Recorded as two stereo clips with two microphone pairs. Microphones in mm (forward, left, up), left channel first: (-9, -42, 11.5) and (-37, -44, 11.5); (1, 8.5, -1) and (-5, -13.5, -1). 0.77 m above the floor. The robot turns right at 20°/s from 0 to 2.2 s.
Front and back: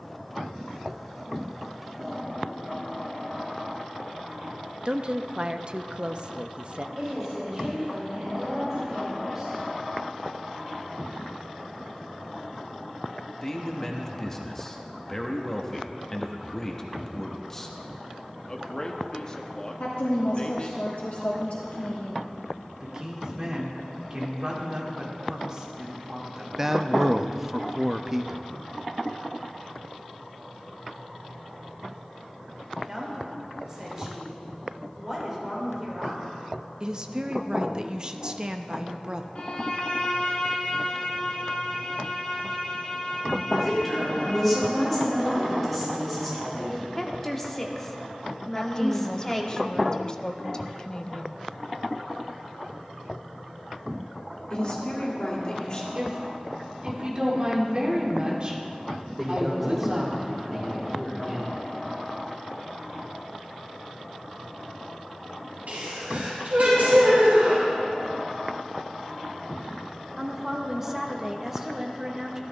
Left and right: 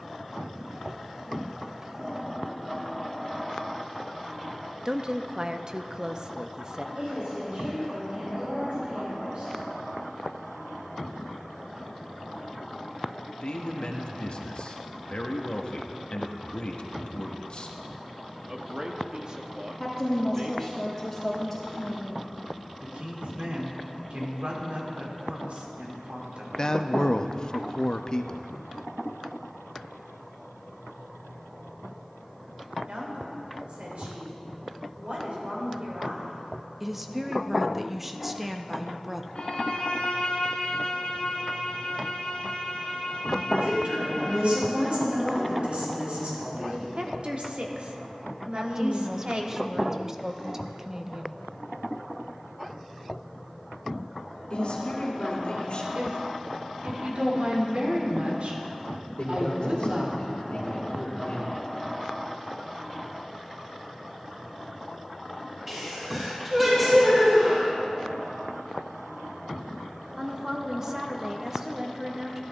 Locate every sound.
4.8 s a woman speaking: 145° right, 0.5 m
7.0 s a woman speaking: 100° right, 4.5 m
13.4 s a man speaking: 75° left, 1.0 m
18.5 s a man speaking: 60° right, 1.0 m
19.8 s a woman speaking: 5° right, 1.4 m
22.8 s a man speaking: 120° right, 2 m
26.6 s a man speaking: 120° left, 0.6 m
32.9 s a woman speaking: 110° right, 3.5 m
36.8 s a woman speaking: straight behind, 0.7 m
39.4 s a violin: 50° left, 1.7 m
43.6 s a woman speaking: 85° right, 4.5 m
47.0 s a woman speaking: 75° right, 1.4 m
48.5 s a woman speaking: 50° right, 0.7 m
54.5 s a woman speaking: 50° left, 2 m
56.0 s a woman speaking: 130° right, 2.5 m
59.2 s a man speaking: 100° left, 2.5 m
65.7 s a sneeze: 175° right, 3.5 m
70.2 s a woman speaking: 130° right, 1.0 m